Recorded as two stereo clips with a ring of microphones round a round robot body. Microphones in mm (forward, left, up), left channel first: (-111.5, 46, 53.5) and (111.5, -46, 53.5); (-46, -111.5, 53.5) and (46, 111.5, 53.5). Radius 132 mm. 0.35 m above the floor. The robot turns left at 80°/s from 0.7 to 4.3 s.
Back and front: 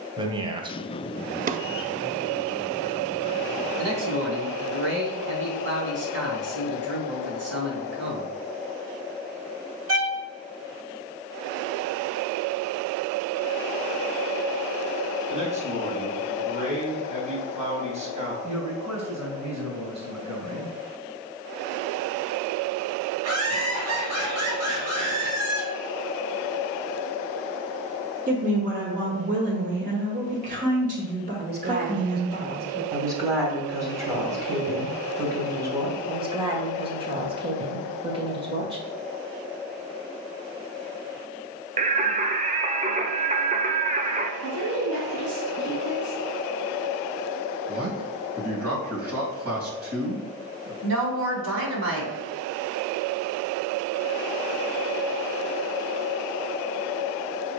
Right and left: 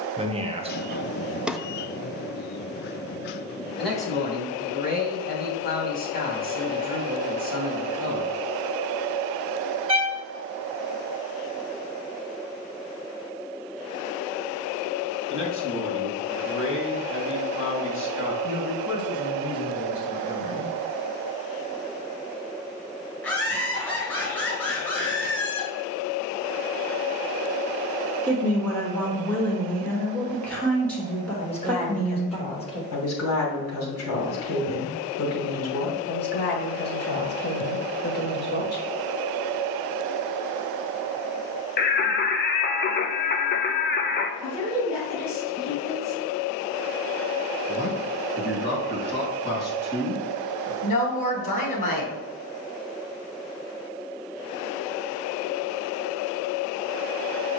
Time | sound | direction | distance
0.2 | a man speaking | 30° left | 1.1 m
1.5 | a drawer | 15° right | 0.5 m
3.8 | a man speaking | 20° right | 2.5 m
9.9 | a violin | straight ahead | 1.4 m
15.3 | a man speaking | 85° right | 3.5 m
18.4 | a man speaking | 85° right | 3.5 m
23.2 | laughter | 30° right | 2.5 m
28.3 | a woman speaking | 30° right | 1.4 m
31.4 | a woman speaking | 55° right | 1.9 m
32.9 | a woman speaking | 95° right | 2.5 m
36.1 | a woman speaking | 85° right | 2 m
41.8 | singing | 75° right | 0.8 m
44.4 | a woman speaking | 45° right | 3 m
47.7 | a man speaking | 70° right | 3 m
50.8 | a woman speaking | 55° right | 3 m